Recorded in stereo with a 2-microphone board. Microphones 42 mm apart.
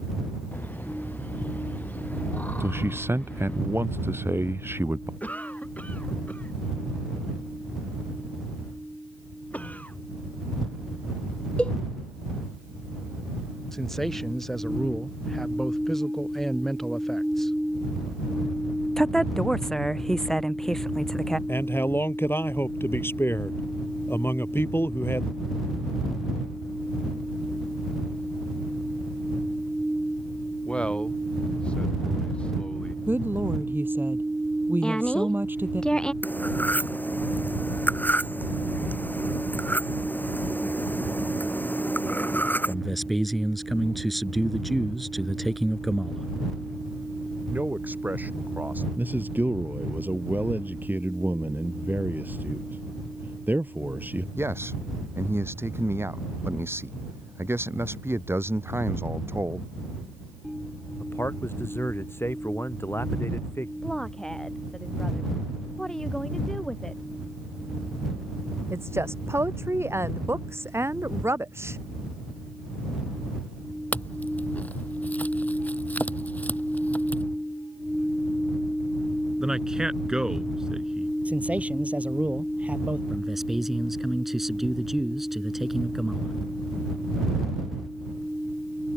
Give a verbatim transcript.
So she sent at once to say she would buy. Sensations, as a rule, have both physical and mental effects. Shut that door, sir, he said impatiently to the cat. And how long could I hope to be spared among a people who had... Well, said the voice slowly. Good Lord, he said. We Annie? have so much to think... Dear Annie. From Vespasian's coming to subdue the Jews to the taking of Gamala. No expression crossed. Missus Gilroy was a well-educated woman and very astute. Therefore, she... Yes, and he has taken me out. Let me see. I guess it must be a dozen times all told. The park was deserted, save for one dilapidated fig... Blockhead, said his brother. What are you going to do with it? It's just poetry and books and rubbish. Then I can't go, said he. Sensations, as a rule, have both from Vespasian's coming to subdue the Jews to the taking of Gamala.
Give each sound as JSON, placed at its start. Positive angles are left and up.
{"t": 0.5, "sound": "laughter", "side_deg": 45}
{"t": 2.6, "sound": "a man speaking", "side_deg": -65}
{"t": 5.2, "sound": "a cough", "side_deg": 40}
{"t": 11.6, "sound": "a cowbell", "side_deg": 30}
{"t": 13.7, "sound": "a man speaking", "side_deg": 10}
{"t": 19.0, "sound": "a woman speaking", "side_deg": 10}
{"t": 21.5, "sound": "a man speaking", "side_deg": 60}
{"t": 30.6, "sound": "a man speaking", "side_deg": 25}
{"t": 33.1, "sound": "a woman speaking", "side_deg": -50}
{"t": 34.8, "sound": "a woman speaking", "side_deg": 20}
{"t": 36.2, "sound": "cutlery clinking", "side_deg": 45}
{"t": 42.7, "sound": "a man speaking", "side_deg": 0}
{"t": 47.5, "sound": "a man speaking", "side_deg": -40}
{"t": 49.0, "sound": "a man speaking", "side_deg": -45}
{"t": 54.4, "sound": "a man speaking", "side_deg": -70}
{"t": 61.0, "sound": "a man speaking", "side_deg": 65}
{"t": 63.8, "sound": "a woman speaking", "side_deg": 15}
{"t": 68.7, "sound": "a woman speaking", "side_deg": -80}
{"t": 73.9, "sound": "a clink", "side_deg": 40}
{"t": 79.4, "sound": "a man speaking", "side_deg": -15}
{"t": 81.2, "sound": "a man speaking", "side_deg": -30}
{"t": 83.1, "sound": "a man speaking", "side_deg": -5}